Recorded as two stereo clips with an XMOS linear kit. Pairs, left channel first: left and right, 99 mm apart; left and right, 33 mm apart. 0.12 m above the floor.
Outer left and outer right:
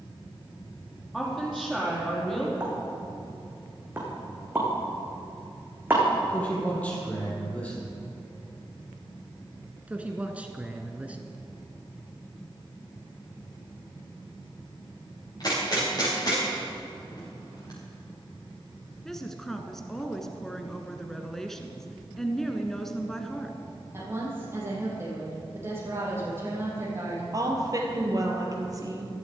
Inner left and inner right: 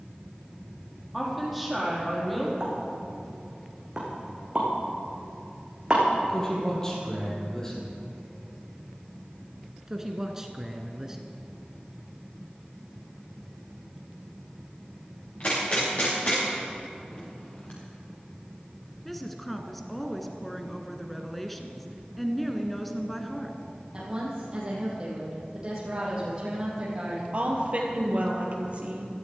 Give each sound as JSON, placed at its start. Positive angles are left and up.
{"t": 1.1, "sound": "a woman speaking", "side_deg": 5, "distance_m": 4.5}
{"t": 2.6, "sound": "a pop", "side_deg": -25, "distance_m": 4.0}
{"t": 6.3, "sound": "a man speaking", "side_deg": 15, "distance_m": 4.5}
{"t": 9.9, "sound": "a man speaking", "side_deg": -15, "distance_m": 1.2}
{"t": 15.4, "sound": "a gunshot", "side_deg": 40, "distance_m": 6.0}
{"t": 19.1, "sound": "a woman speaking", "side_deg": 5, "distance_m": 1.2}
{"t": 23.9, "sound": "a woman speaking", "side_deg": -25, "distance_m": 5.0}
{"t": 27.3, "sound": "a woman speaking", "side_deg": -40, "distance_m": 3.0}